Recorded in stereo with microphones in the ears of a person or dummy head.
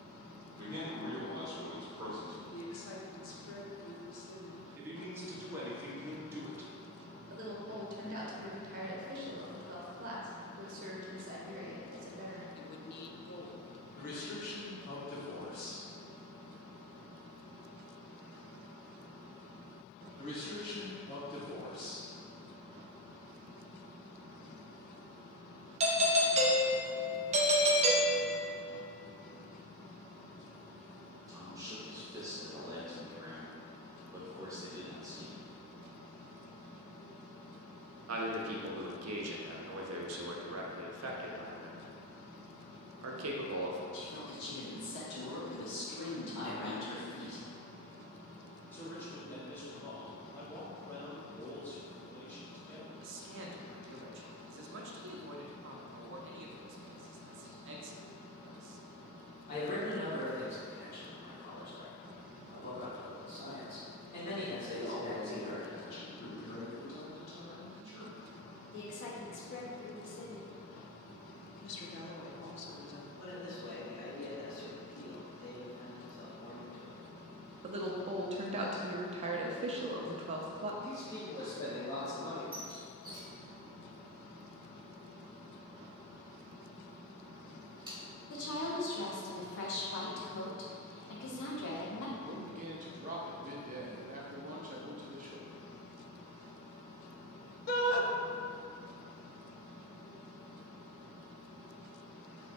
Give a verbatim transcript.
Begin to realize what is present. The excitement spread through the city. If he needs to do anything, he'll do it. The little hole turned out to be a retired official of the twelfth class who had served in Siberia as a veteran. It would need gold. Restriction of divorce. Restriction of divorce. Tom shook his fist at the lads on the ground, but of course they did not see him. I knew the people who engage in them, only those who are directly affected by them, are capable of How could she have been set to work with a string tied around her feet? Sir Richard met Mister Hall. I walked around the walls of the relation together. The scandal, Doctor Richard, is as much to be avoided or any of those cases as exit. I have written a number of things in connection with my college life. I love about political science, and many essays on magazine architecture. The excitement spread through the city. Mister Galloway also was a... Put it this way, the idea that Sir Peel, David found himself warming to it. The little Pole turned out to be a retired official of the twelfth class. These people are spending lots of money. The child was dressed in a fresh white coat, and Cassandra had met him. Began to drop at midday. After lunch, I went to the shore.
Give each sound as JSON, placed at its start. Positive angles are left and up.
{"t": 0.5, "sound": "a man speaking", "side_deg": -25, "distance_m": 1.1}
{"t": 2.5, "sound": "a woman speaking", "side_deg": 75, "distance_m": 1.2}
{"t": 4.8, "sound": "a man speaking", "side_deg": -15, "distance_m": 0.8}
{"t": 7.3, "sound": "a woman speaking", "side_deg": -50, "distance_m": 0.9}
{"t": 12.6, "sound": "a man speaking", "side_deg": 55, "distance_m": 0.6}
{"t": 14.0, "sound": "a man speaking", "side_deg": 55, "distance_m": 1.1}
{"t": 20.2, "sound": "a man speaking", "side_deg": 50, "distance_m": 1.5}
{"t": 25.8, "sound": "a doorbell", "side_deg": -30, "distance_m": 0.5}
{"t": 31.3, "sound": "a man speaking", "side_deg": -15, "distance_m": 0.7}
{"t": 38.1, "sound": "a man speaking", "side_deg": -85, "distance_m": 0.7}
{"t": 43.9, "sound": "a woman speaking", "side_deg": 70, "distance_m": 1.5}
{"t": 48.7, "sound": "a man speaking", "side_deg": 10, "distance_m": 1.4}
{"t": 53.0, "sound": "a man speaking", "side_deg": -70, "distance_m": 0.7}
{"t": 59.5, "sound": "a man speaking", "side_deg": 50, "distance_m": 1.9}
{"t": 64.7, "sound": "a man speaking", "side_deg": 80, "distance_m": 1.6}
{"t": 68.7, "sound": "a woman speaking", "side_deg": 65, "distance_m": 0.9}
{"t": 71.6, "sound": "a woman speaking", "side_deg": 65, "distance_m": 0.9}
{"t": 73.2, "sound": "a man speaking", "side_deg": 50, "distance_m": 1.9}
{"t": 77.6, "sound": "a woman speaking", "side_deg": -35, "distance_m": 0.5}
{"t": 80.8, "sound": "a man speaking", "side_deg": 15, "distance_m": 1.1}
{"t": 82.5, "sound": "a squeak", "side_deg": -25, "distance_m": 0.9}
{"t": 88.3, "sound": "a woman speaking", "side_deg": 75, "distance_m": 1.1}
{"t": 92.2, "sound": "a man speaking", "side_deg": -40, "distance_m": 0.6}
{"t": 97.7, "sound": "a shout", "side_deg": 40, "distance_m": 0.5}